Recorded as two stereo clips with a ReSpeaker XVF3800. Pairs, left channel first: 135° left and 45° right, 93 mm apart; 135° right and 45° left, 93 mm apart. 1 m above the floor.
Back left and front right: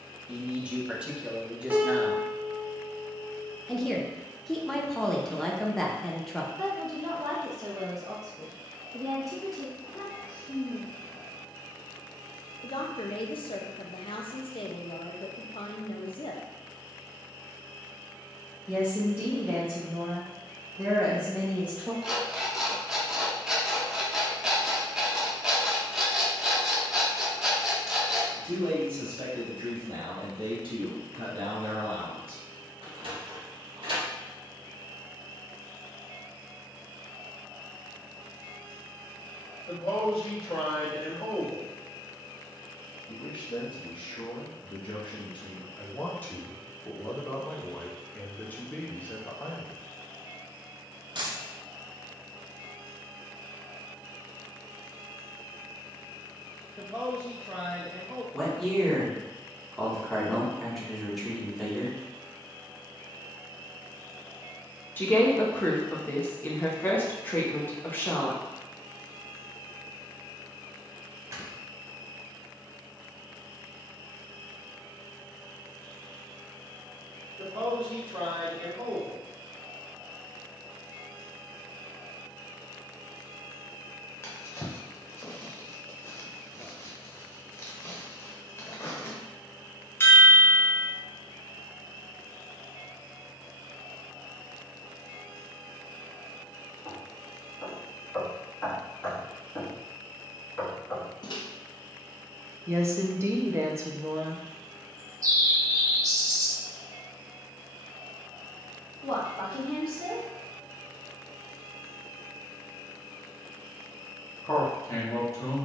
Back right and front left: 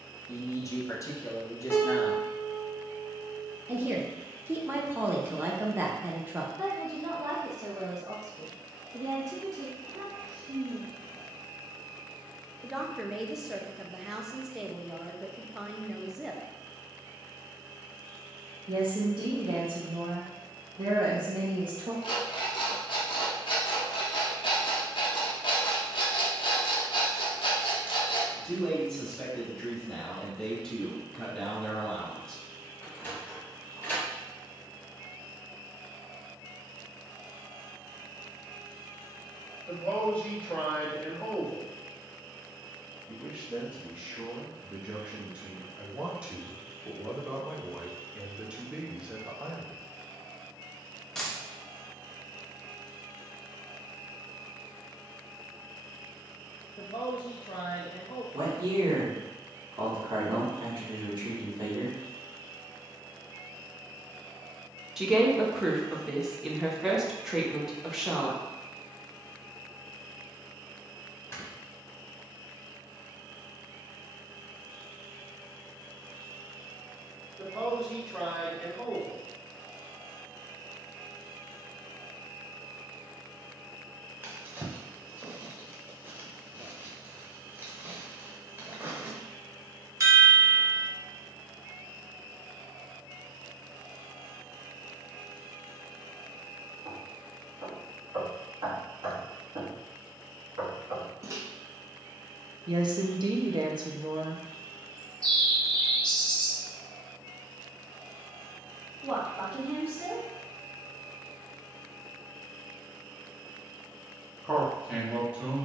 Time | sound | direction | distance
0.3 | a man speaking | 115° right | 0.7 m
1.7 | a piano | 90° right | 0.6 m
3.7 | a woman speaking | 55° left | 0.7 m
6.6 | a woman speaking | straight ahead | 1.0 m
9.8 | a child speaking | 80° left | 0.6 m
12.6 | a woman speaking | 130° left | 0.6 m
18.7 | a woman speaking | 30° left | 1.0 m
22.0 | an alarm clock | 130° right | 0.9 m
28.4 | a man speaking | 55° right | 1.7 m
32.8 | a sliding door | 65° right | 1.2 m
39.7 | a man speaking | 150° left | 1.7 m
43.1 | a man speaking | 120° left | 1.1 m
45.8 | a man speaking | 105° left | 0.7 m
51.1 | a dropped coin | 50° right | 0.8 m
56.8 | a man speaking | 125° right | 0.6 m
58.3 | a man speaking | 45° left | 1.5 m
65.0 | a woman speaking | 125° left | 0.7 m
71.3 | snoring | 85° right | 1.1 m
77.4 | a man speaking | 40° right | 1.6 m
84.2 | a drawer | 95° left | 0.8 m
90.0 | a chime | 80° left | 0.8 m
96.8 | knocking | 65° left | 1.6 m
101.2 | a microwave | 100° left | 0.7 m
102.7 | a woman speaking | 15° left | 0.7 m
105.0 | a bird | 60° right | 0.9 m
109.0 | a woman speaking | 115° left | 1.8 m
114.4 | a man speaking | 115° left | 1.0 m